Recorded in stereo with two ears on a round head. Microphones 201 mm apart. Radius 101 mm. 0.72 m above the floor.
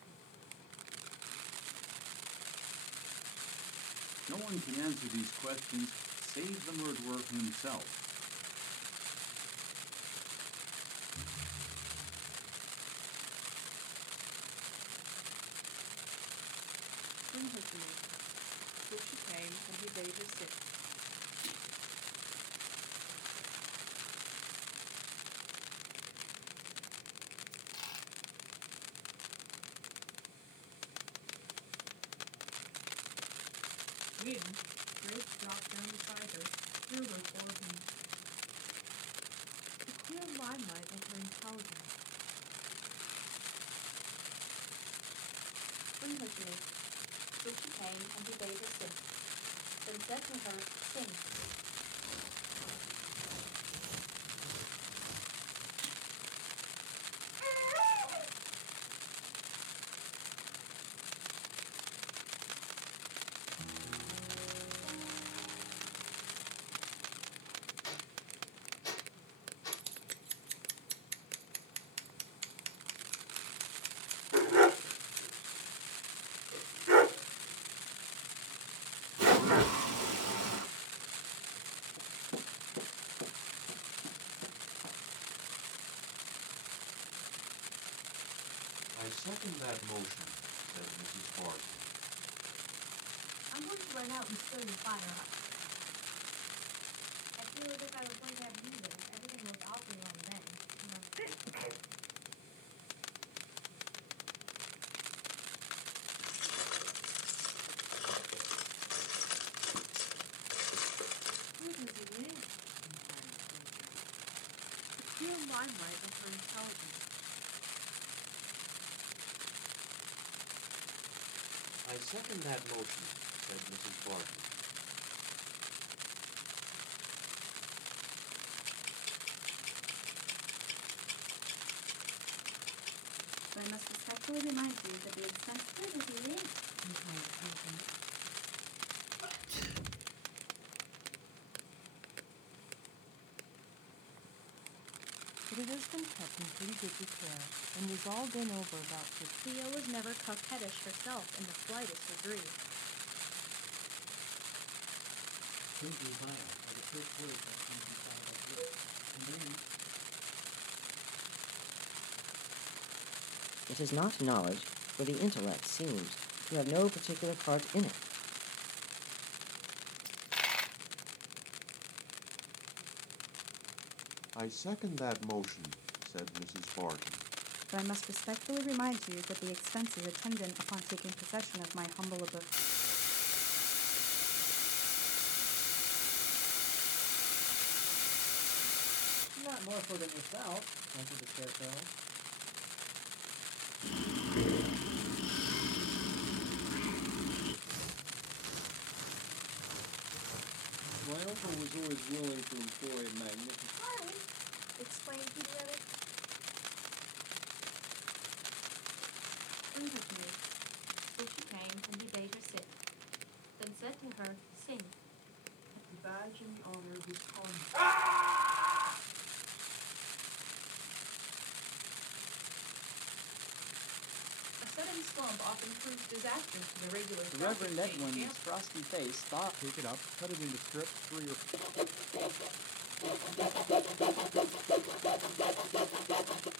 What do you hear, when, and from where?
4.3 s a man speaking: 15° right (ahead or behind), 1.4 m
11.2 s a thud: 35° left (ahead or behind), 2 m
17.3 s a woman speaking: 45° right (ahead or behind), 1.5 m
21.4 s a camera shutter: 35° right (ahead or behind), 4.5 m
27.5 s a dropped coin: 20° left (ahead or behind), 1.5 m
34.2 s a woman speaking: 40° right (ahead or behind), 4 m
39.9 s a woman speaking: centre (ahead or behind), 1.2 m
46.0 s a woman speaking: 20° left (ahead or behind), 3 m
51.2 s footsteps: 35° left (ahead or behind), 1.9 m; by 55.7 s 65° right (ahead or behind), 2.0 m
55.8 s a camera shutter: 50° right (ahead or behind), 0.7 m
57.4 s a baby crying: 55° right (ahead or behind), 4.5 m
63.6 s a piano: 25° right (ahead or behind), 1.7 m
67.8 s a whoosh: 15° left (ahead or behind), 3 m
69.7 s scissors: 30° right (ahead or behind), 0.7 m
74.3 s a dog barking: 80° right, 4 m
79.2 s a splash: 80° right, 3.5 m
82.0 s knocking: 80° right, 4.5 m
89.0 s a man speaking: 40° right (ahead or behind), 5 m
93.5 s a woman speaking: 30° right (ahead or behind), 5 m
97.4 s a woman speaking: 35° right (ahead or behind), 4.5 m
101.2 s a sneeze: 45° right (ahead or behind), 0.7 m
106.2 s keys jangling: 70° left (ahead or behind), 0.9 m
111.6 s a woman speaking: 60° right (ahead or behind), 1.6 m
115.0 s a woman speaking: 55° right (ahead or behind), 1.2 m
121.9 s a man speaking: 40° right (ahead or behind), 1.7 m
128.7 s ticking: 35° left (ahead or behind), 3.5 m
133.6 s a woman speaking: 60° right (ahead or behind), 1.8 m
135.8 s a woman speaking: 50° right (ahead or behind), 4 m
139.2 s a sneeze: 35° right (ahead or behind), 5 m
145.5 s a woman speaking: 10° right (ahead or behind), 0.5 m
149.4 s a woman speaking: 5° left (ahead or behind), 0.7 m
155.8 s a man speaking: 75° right (ahead or behind), 4.5 m
158.6 s a cowbell: 30° right (ahead or behind), 5 m
163.7 s a man speaking: 30° left (ahead or behind), 0.5 m
170.1 s a dropped coin: 5° left (ahead or behind), 0.8 m
174.3 s a man speaking: 15° left (ahead or behind), 0.7 m
177.7 s a woman speaking: 15° right (ahead or behind), 0.7 m
182.5 s a hiss: 45° left (ahead or behind), 1.7 m
189.4 s a man speaking: 15° right (ahead or behind), 1.4 m
193.8 s breathing: 65° left (ahead or behind), 0.8 m
197.7 s footsteps: 35° right (ahead or behind), 1.5 m; by 202.0 s 70° right (ahead or behind), 2.5 m
201.0 s a man speaking: 20° right (ahead or behind), 1.1 m
203.8 s a woman speaking: 15° left (ahead or behind), 1.5 m
209.7 s a woman speaking: 75° right (ahead or behind), 2.5 m
215.9 s a woman speaking: 80° right, 5 m
217.7 s a scream: 15° right (ahead or behind), 3.5 m
224.6 s a woman speaking: 55° right (ahead or behind), 3 m
227.3 s a man speaking: 20° left (ahead or behind), 0.9 m
229.6 s a man speaking: 5° right (ahead or behind), 0.5 m
231.5 s sawing: 25° left (ahead or behind), 0.7 m